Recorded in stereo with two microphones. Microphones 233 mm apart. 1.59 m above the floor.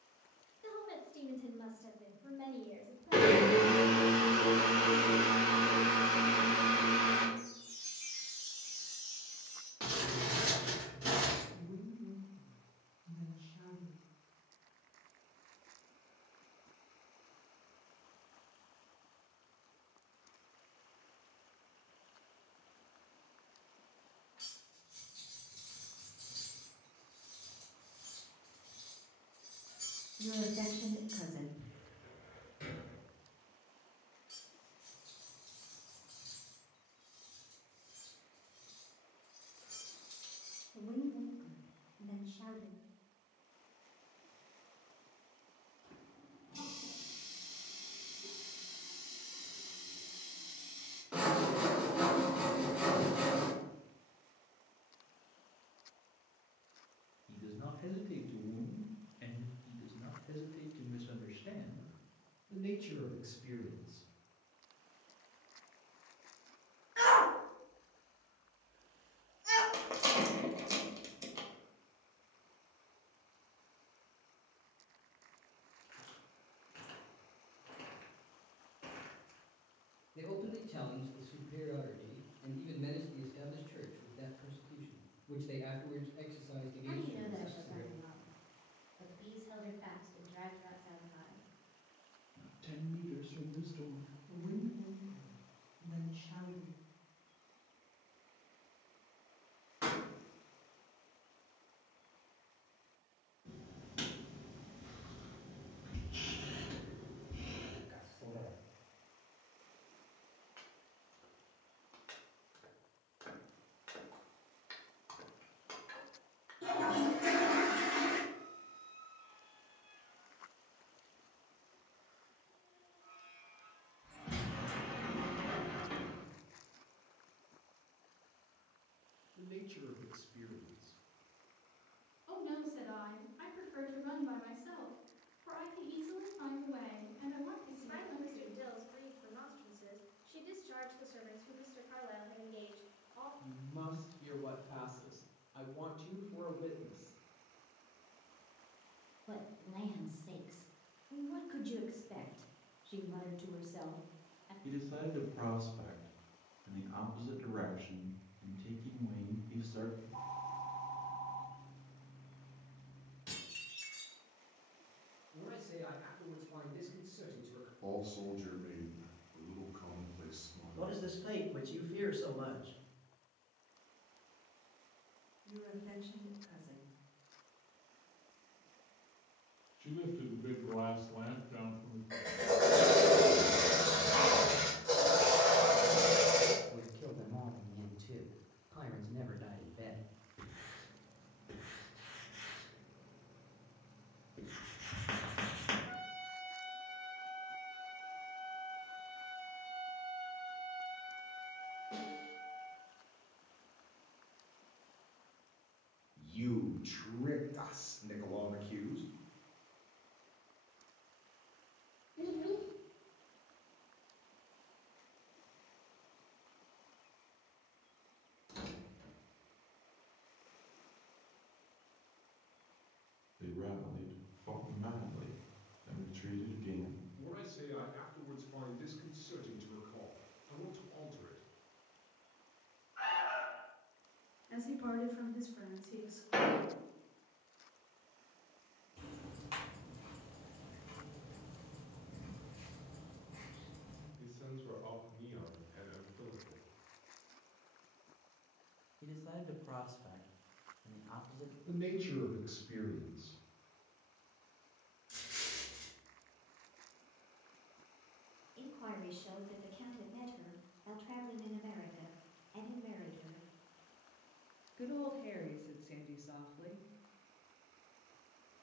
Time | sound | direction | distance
0.6 | a woman speaking | 50° left (ahead or behind) | 0.8 m
3.1 | a blender | 15° left (ahead or behind) | 1.3 m
7.4 | a chime | 75° right (ahead or behind) | 1.6 m
9.8 | crumpling | 80° right | 1.6 m
11.5 | a woman speaking | 65° right (ahead or behind) | 1.4 m
24.4 | cutlery clinking | 45° left (ahead or behind) | 1.3 m
30.2 | a woman speaking | 15° right (ahead or behind) | 0.8 m
31.6 | a cupboard door | 35° left (ahead or behind) | 1.2 m
34.3 | cutlery clinking | 45° left (ahead or behind) | 1.4 m
40.7 | a woman speaking | 30° left (ahead or behind) | 1.1 m
45.8 | a running tap | 65° right (ahead or behind) | 1.8 m
51.1 | sawing | 5° right (ahead or behind) | 0.5 m
57.3 | a man speaking | 50° left (ahead or behind) | 0.6 m
62.5 | a man speaking | 35° left (ahead or behind) | 1.3 m
67.0 | a shout | 50° right (ahead or behind) | 0.8 m
69.7 | a rattle | 15° right (ahead or behind) | 0.5 m
75.8 | a crack | 40° left (ahead or behind) | 1.2 m
80.2 | a man speaking | 35° left (ahead or behind) | 0.7 m
86.8 | a woman speaking | 45° right (ahead or behind) | 1.8 m
92.3 | a woman speaking | 50° right (ahead or behind) | 1.8 m
94.3 | a woman speaking | 75° right (ahead or behind) | 1.4 m
99.8 | a pop | 10° right (ahead or behind) | 1.2 m
103.5 | writing | 55° right (ahead or behind) | 1.4 m
107.9 | a man speaking | 15° right (ahead or behind) | 1.2 m
110.6 | chopping | 10° right (ahead or behind) | 0.8 m
112.1 | chopping | 10° right (ahead or behind) | 0.8 m
116.6 | a toilet flushing | 55° right (ahead or behind) | 1.2 m
118.3 | a squeak | 50° left (ahead or behind) | 1.4 m
124.0 | a sliding door | centre (ahead or behind) | 1.1 m
129.4 | a man speaking | 75° right (ahead or behind) | 0.6 m
132.3 | a woman speaking | 75° left (ahead or behind) | 1.3 m
137.7 | a woman speaking | 55° right (ahead or behind) | 0.8 m
143.4 | a woman speaking | 25° left (ahead or behind) | 0.9 m
149.3 | a woman speaking | centre (ahead or behind) | 1.0 m
154.6 | a man speaking | 55° right (ahead or behind) | 0.8 m
160.0 | a phone ringing | 70° right (ahead or behind) | 2.0 m
163.3 | dishes clattering | 60° right (ahead or behind) | 1.9 m
165.3 | a man speaking | 55° right (ahead or behind) | 0.7 m
167.8 | a man speaking | 50° right (ahead or behind) | 1.2 m
170.7 | a man speaking | 65° right (ahead or behind) | 1.1 m
175.4 | a woman speaking | 65° right (ahead or behind) | 1.3 m
179.8 | a man speaking | 75° right (ahead or behind) | 1.5 m
182.1 | a drill | 55° right (ahead or behind) | 1.0 m
186.6 | a man speaking | 20° right (ahead or behind) | 0.7 m
190.4 | writing | 15° right (ahead or behind) | 1.1 m
195.8 | a trumpet | 30° right (ahead or behind) | 1.5 m
201.9 | a snare drum | 15° left (ahead or behind) | 1.4 m
206.2 | a man speaking | 25° left (ahead or behind) | 0.8 m
212.2 | a child speaking | 40° left (ahead or behind) | 0.7 m
218.5 | tearing paper | 45° right (ahead or behind) | 1.1 m
223.4 | a man speaking | 55° right (ahead or behind) | 1.3 m
227.2 | a man speaking | 55° left (ahead or behind) | 0.9 m
233.0 | an alarm | 75° right (ahead or behind) | 2.0 m
234.5 | a woman speaking | 55° left (ahead or behind) | 0.9 m
236.3 | an explosion | centre (ahead or behind) | 0.8 m
239.0 | ticking | 25° right (ahead or behind) | 1.0 m
244.2 | a man speaking | 55° right (ahead or behind) | 1.1 m
249.0 | a man speaking | 15° left (ahead or behind) | 0.6 m
251.7 | a man speaking | 55° right (ahead or behind) | 1.3 m
255.1 | an explosion | 20° left (ahead or behind) | 1.9 m
258.6 | a woman speaking | 25° right (ahead or behind) | 0.8 m
264.8 | a woman speaking | 45° left (ahead or behind) | 0.5 m